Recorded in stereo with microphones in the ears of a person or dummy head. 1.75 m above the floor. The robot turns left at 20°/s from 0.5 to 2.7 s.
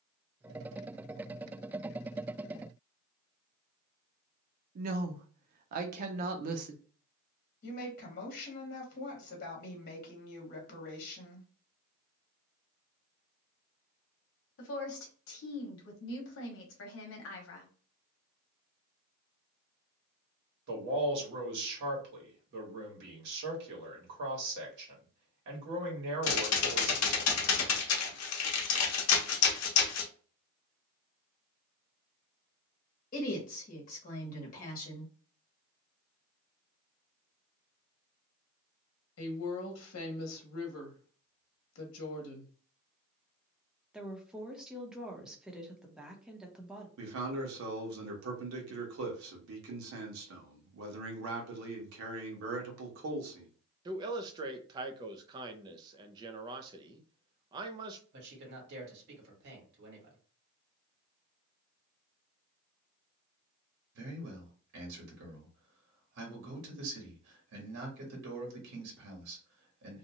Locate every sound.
4.8 s a woman speaking: 45° right (ahead or behind), 0.5 m
7.6 s a woman speaking: 45° left (ahead or behind), 1.1 m
14.6 s a woman speaking: 60° left (ahead or behind), 1.0 m
20.7 s a man speaking: 65° right (ahead or behind), 1.4 m
26.2 s typing on a keyboard: 85° left, 0.7 m
33.1 s a woman speaking: 45° left (ahead or behind), 1.0 m
39.2 s a woman speaking: 75° left (ahead or behind), 0.9 m
43.9 s a woman speaking: 5° right (ahead or behind), 0.8 m
47.0 s a man speaking: 70° right (ahead or behind), 0.9 m
53.9 s a man speaking: 25° right (ahead or behind), 0.5 m
58.1 s a man speaking: 65° right (ahead or behind), 1.5 m
64.0 s a man speaking: 65° right (ahead or behind), 1.4 m